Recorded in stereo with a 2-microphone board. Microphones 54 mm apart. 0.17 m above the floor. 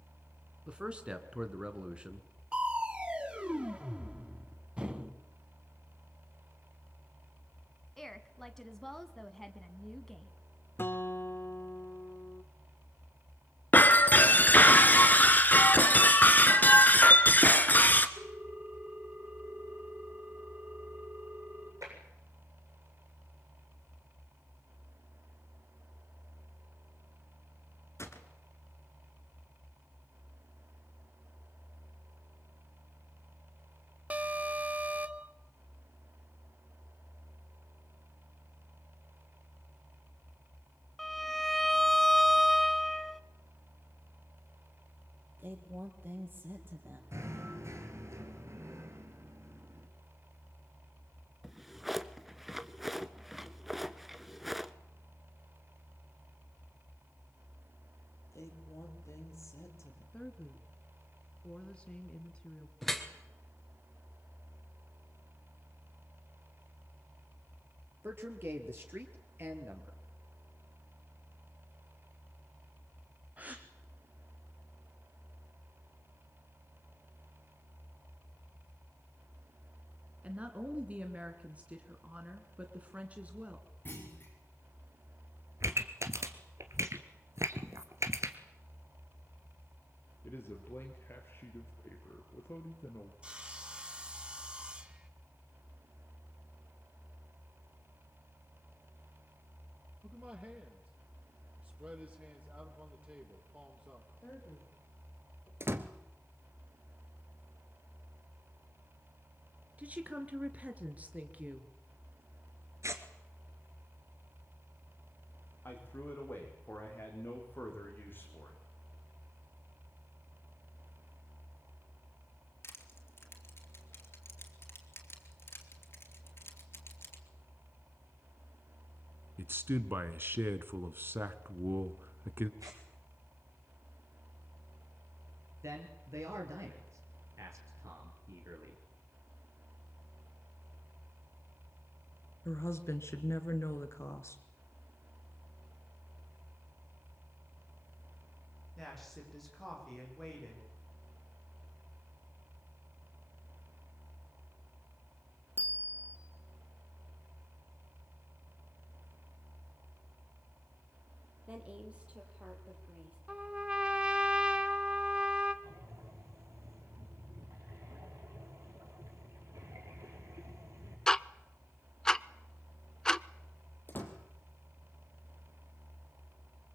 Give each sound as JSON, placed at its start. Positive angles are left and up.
{"t": 0.7, "sound": "a man speaking", "side_deg": -20, "distance_m": 2.5}
{"t": 2.5, "sound": "crushing", "side_deg": -20, "distance_m": 1.6}
{"t": 8.0, "sound": "a woman speaking", "side_deg": 5, "distance_m": 1.1}
{"t": 10.8, "sound": "a guitar", "side_deg": 40, "distance_m": 1.5}
{"t": 13.7, "sound": "breaking glass", "side_deg": 30, "distance_m": 1.4}
{"t": 18.2, "sound": "a ringtone", "side_deg": -35, "distance_m": 5.0}
{"t": 21.8, "sound": "tapping", "side_deg": -65, "distance_m": 7.5}
{"t": 28.0, "sound": "a gunshot", "side_deg": 55, "distance_m": 2.5}
{"t": 34.1, "sound": "an alarm", "side_deg": -25, "distance_m": 0.9}
{"t": 41.0, "sound": "a violin", "side_deg": 0, "distance_m": 1.0}
{"t": 45.4, "sound": "a woman speaking", "side_deg": -40, "distance_m": 4.5}
{"t": 47.1, "sound": "knocking", "side_deg": -55, "distance_m": 3.0}
{"t": 51.4, "sound": "a drawer", "side_deg": 0, "distance_m": 0.9}
{"t": 58.3, "sound": "a woman speaking", "side_deg": 60, "distance_m": 4.5}
{"t": 60.1, "sound": "a woman speaking", "side_deg": 15, "distance_m": 1.6}
{"t": 62.8, "sound": "dripping", "side_deg": 0, "distance_m": 2.0}
{"t": 68.0, "sound": "a man speaking", "side_deg": -40, "distance_m": 3.0}
{"t": 73.4, "sound": "a gasp", "side_deg": -25, "distance_m": 3.0}
{"t": 80.2, "sound": "a woman speaking", "side_deg": -25, "distance_m": 2.0}
{"t": 83.8, "sound": "a clunk", "side_deg": 40, "distance_m": 6.5}
{"t": 85.6, "sound": "a pop", "side_deg": -60, "distance_m": 1.9}
{"t": 90.2, "sound": "a man speaking", "side_deg": 45, "distance_m": 3.0}
{"t": 93.2, "sound": "sawing", "side_deg": -20, "distance_m": 1.6}
{"t": 100.0, "sound": "a man speaking", "side_deg": -30, "distance_m": 4.5}
{"t": 104.2, "sound": "a woman speaking", "side_deg": 30, "distance_m": 7.5}
{"t": 105.6, "sound": "a door slam", "side_deg": -50, "distance_m": 1.7}
{"t": 109.8, "sound": "a woman speaking", "side_deg": -25, "distance_m": 2.5}
{"t": 112.8, "sound": "tearing paper", "side_deg": -60, "distance_m": 1.9}
{"t": 115.7, "sound": "a man speaking", "side_deg": 40, "distance_m": 7.0}
{"t": 122.6, "sound": "crushing", "side_deg": 45, "distance_m": 3.0}
{"t": 129.4, "sound": "a man speaking", "side_deg": -45, "distance_m": 1.4}
{"t": 132.6, "sound": "tearing paper", "side_deg": -85, "distance_m": 5.5}
{"t": 135.6, "sound": "a man speaking", "side_deg": -60, "distance_m": 3.5}
{"t": 142.4, "sound": "a woman speaking", "side_deg": 55, "distance_m": 2.5}
{"t": 148.8, "sound": "a man speaking", "side_deg": 5, "distance_m": 8.5}
{"t": 155.6, "sound": "a bicycle bell", "side_deg": -45, "distance_m": 4.5}
{"t": 161.5, "sound": "a woman speaking", "side_deg": -20, "distance_m": 5.0}
{"t": 163.3, "sound": "a trumpet", "side_deg": -20, "distance_m": 1.6}
{"t": 165.6, "sound": "breathing", "side_deg": -70, "distance_m": 5.5}
{"t": 171.1, "sound": "ticking", "side_deg": 15, "distance_m": 0.5}
{"t": 173.9, "sound": "a door slam", "side_deg": 35, "distance_m": 4.0}